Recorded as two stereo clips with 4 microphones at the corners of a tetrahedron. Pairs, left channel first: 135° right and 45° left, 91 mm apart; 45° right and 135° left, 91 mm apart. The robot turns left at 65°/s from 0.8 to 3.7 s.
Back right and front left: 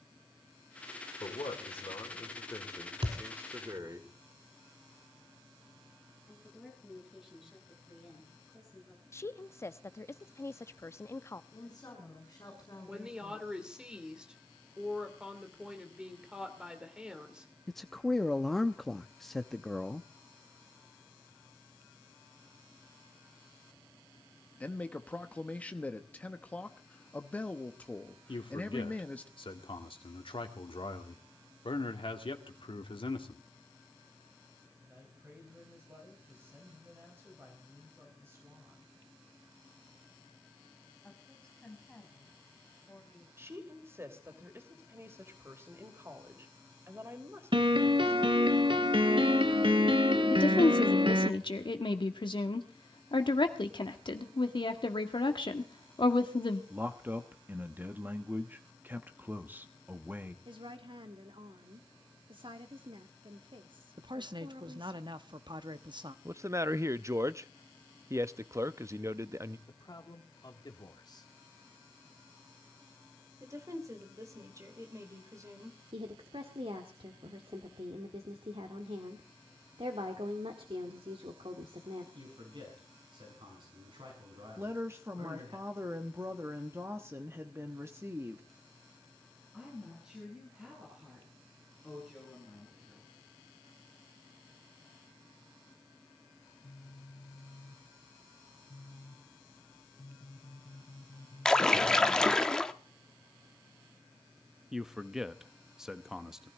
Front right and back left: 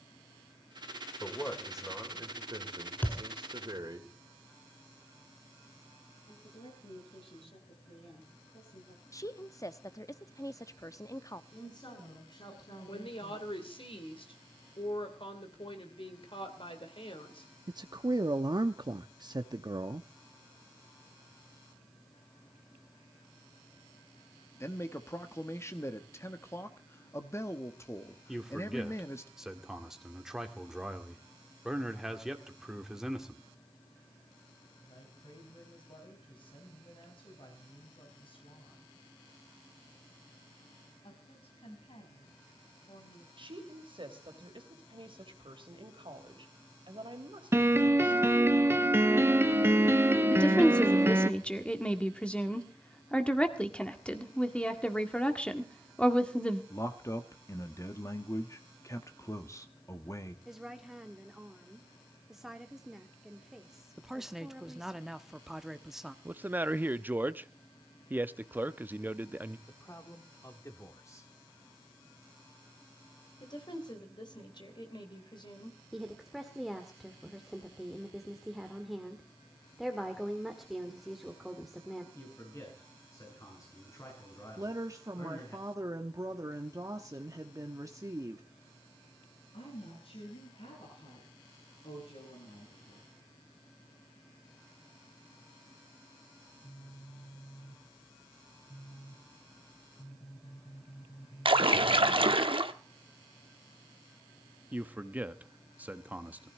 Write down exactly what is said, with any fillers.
But what is non-intervention seems to vary. And for direct communication, Shepherd Payenne, Kristen Butler. She insists that there isn't any such person in cult. When the otter is seized, or upon the point of being caught by the hounds. It's a queer alarm clock, said the girl. Then make a proclamation that at ten o'clock a bell will toll. You forget, and every man is... said Coniston, a trifle dryly. Bernard has yet to prove his innocence. I prayed her in his letter to send him an answer by means of the swan. A fit companion for me. She insists that there isn't any such person in college, and that I must... Differences of this nature, it may be presumed, are directly connected with the act of reproduction, or with the... Locked up in a dead language, kept close, away. His right hand and arm, the side of his neck and face. The parsonage was not enough for Padre Poisson. What's the matter here, George? He asked the clerk as he noted the... Un the problem of divorce. The differences of this nature, it may be presumed. He had expressly asked her for her sympathy in the business he had on hand, thereby going much beyond his usual coldness of manner. You forget, said Coniston, a trifle dryly. Letters from Bernard. My father and brother in Dawson had been received. I'm not sure you have a heart, Ojo reminded her. You forget, said Coniston.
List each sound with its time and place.
1.2 s a man speaking: 105° right, 3 m; by 4.0 s 95° left, 3 m
3.0 s a thud: 25° left, 1.4 m; by 3.2 s 15° left, 1.4 m
6.3 s a woman speaking: 40° right, 9 m
9.1 s a woman speaking: 80° right, 0.8 m
11.5 s a woman speaking: 80° right, 5.5 m
12.9 s a woman speaking: 35° right, 3 m
17.7 s a man speaking: 140° left, 0.6 m
24.6 s a man speaking: 70° right, 1.2 m
28.3 s a man speaking: 140° right, 2 m
34.8 s a man speaking: 20° right, 4.5 m
41.0 s a woman speaking: 55° right, 4.5 m
43.4 s a woman speaking: 110° left, 3 m
47.5 s a piano: 70° left, 0.9 m
50.3 s a woman speaking: 120° right, 1.9 m
56.7 s a man speaking: 15° right, 1.3 m
60.5 s a woman speaking: 50° left, 1.8 m
64.0 s a man speaking: 50° left, 1.1 m
66.2 s a man speaking: 80° left, 0.6 m
69.7 s a man speaking: 95° right, 2 m
73.4 s a woman speaking: 10° right, 3 m
75.9 s a woman speaking: 45° left, 1.8 m
82.2 s a man speaking: 10° left, 6.5 m
84.6 s a woman speaking: 100° left, 1.2 m
89.5 s a woman speaking: 35° right, 9.5 m
96.4 s a phone buzzing: 85° right, 2.5 m
101.5 s a splash: 145° left, 0.9 m
104.7 s a man speaking: 120° left, 0.8 m